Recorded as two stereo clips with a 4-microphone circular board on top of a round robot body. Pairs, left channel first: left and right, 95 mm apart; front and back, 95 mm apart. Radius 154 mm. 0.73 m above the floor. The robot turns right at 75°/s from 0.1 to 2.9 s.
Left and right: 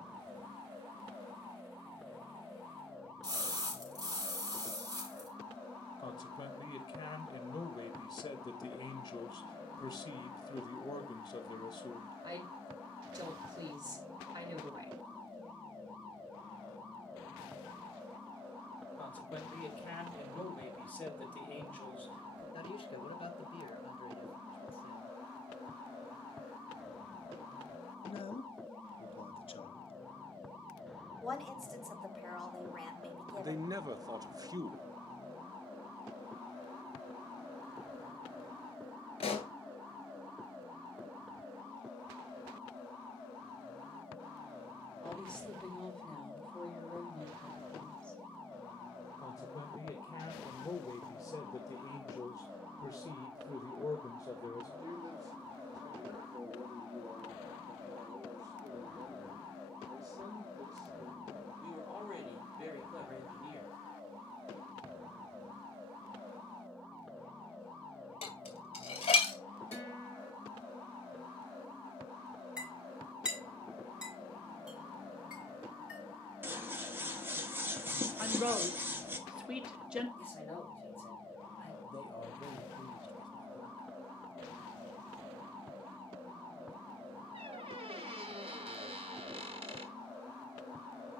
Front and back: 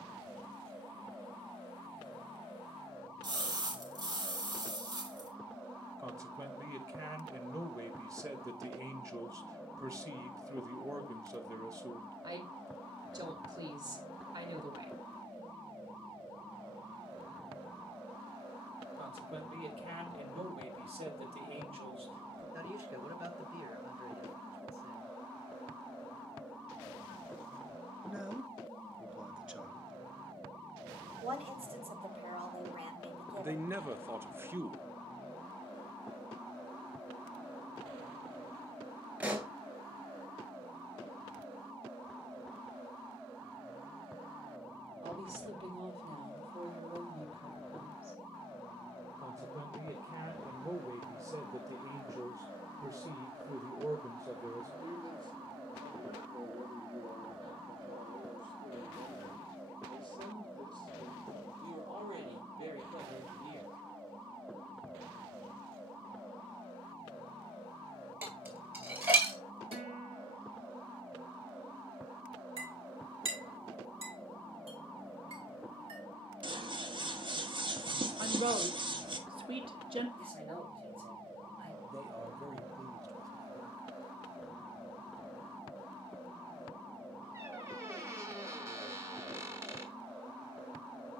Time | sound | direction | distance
3.2 | a splash | 135° right | 3 m
6.0 | a man speaking | 130° left | 2 m
12.2 | a woman speaking | 140° right | 3 m
19.0 | a man speaking | 165° left | 3.5 m
22.5 | a man speaking | 120° left | 3 m
28.0 | a man speaking | 100° left | 1.5 m
31.2 | a woman speaking | straight behind | 2.5 m
33.4 | a man speaking | 120° right | 0.8 m
39.2 | a pop | 110° left | 2 m
45.0 | a woman speaking | 175° left | 4 m
49.2 | a man speaking | 135° left | 1.7 m
54.8 | a man speaking | 140° right | 4 m
61.6 | a man speaking | straight behind | 2.5 m
68.2 | dishes clattering | 115° left | 3 m
69.7 | a guitar | 160° left | 5.5 m
72.6 | a clink | 170° right | 4 m
76.4 | scissors | 155° right | 1.5 m
78.2 | a woman speaking | 170° right | 1.8 m
80.2 | a man speaking | 160° left | 4.5 m
81.8 | a man speaking | 125° left | 2.5 m
87.3 | a squeak | 120° right | 0.6 m